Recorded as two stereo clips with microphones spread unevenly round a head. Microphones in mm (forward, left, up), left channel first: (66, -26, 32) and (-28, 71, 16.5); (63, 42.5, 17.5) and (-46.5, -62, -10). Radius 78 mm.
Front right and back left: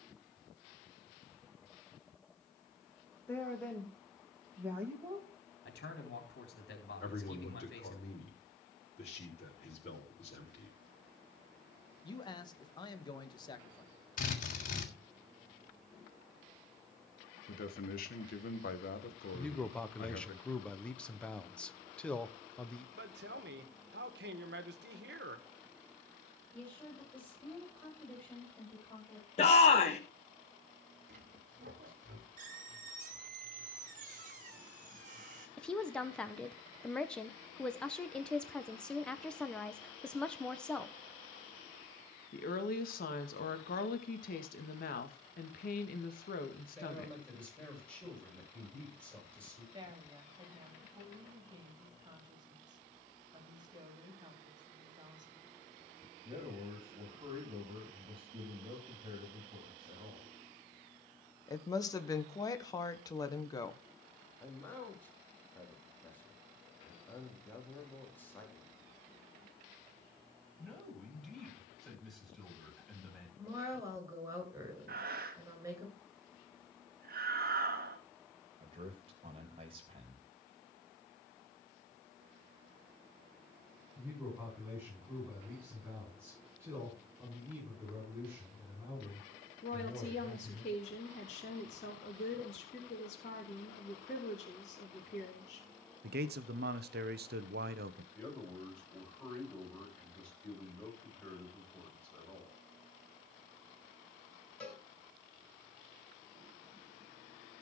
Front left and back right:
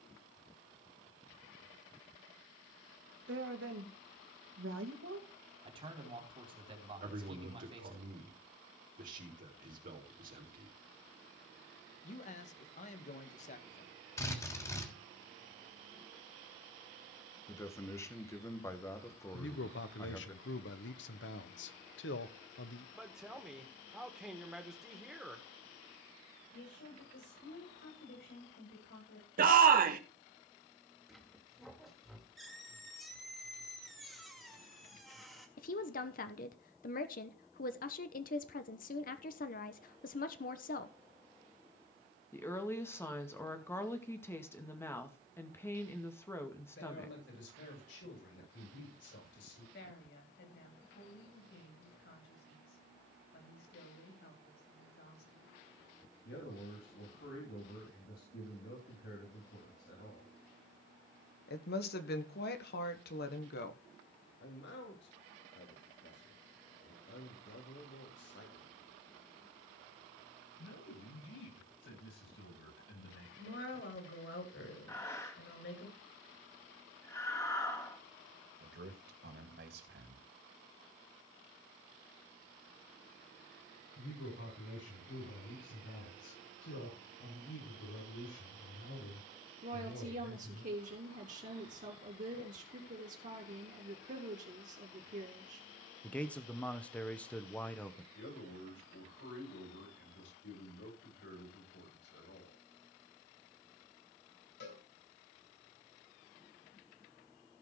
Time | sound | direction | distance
3.3 | a woman speaking | 120° right | 2.5 m
5.7 | a man speaking | 75° right | 4 m
7.0 | a man speaking | 100° right | 3.5 m
12.0 | a man speaking | 10° left | 1.6 m
14.2 | a drill | 25° right | 3.5 m
17.5 | a man speaking | 30° right | 1.8 m
19.3 | a man speaking | 35° left | 1.3 m
22.9 | a man speaking | 135° left | 1.7 m
26.5 | a woman speaking | 30° left | 9.5 m
29.4 | a shout | 100° right | 2.0 m
31.1 | a squeak | 120° left | 1.9 m
35.6 | a woman speaking | 35° left | 1.0 m
42.3 | a woman speaking | 30° right | 2 m
46.8 | a man speaking | 35° left | 8 m
49.7 | a woman speaking | 70° left | 4 m
56.2 | a man speaking | 75° left | 4 m
61.5 | a woman speaking | 20° left | 1.7 m
64.4 | a man speaking | 30° left | 4 m
70.6 | a man speaking | 40° left | 9 m
73.4 | a woman speaking | 60° left | 7.5 m
74.9 | breathing | 120° left | 1.5 m
78.6 | a man speaking | 165° right | 3 m
84.0 | a man speaking | 60° left | 8.5 m
89.6 | a woman speaking | 95° right | 3.5 m
96.0 | a man speaking | 125° left | 1.0 m
98.1 | a man speaking | 35° left | 8.5 m
104.6 | a cowbell | 35° left | 5.5 m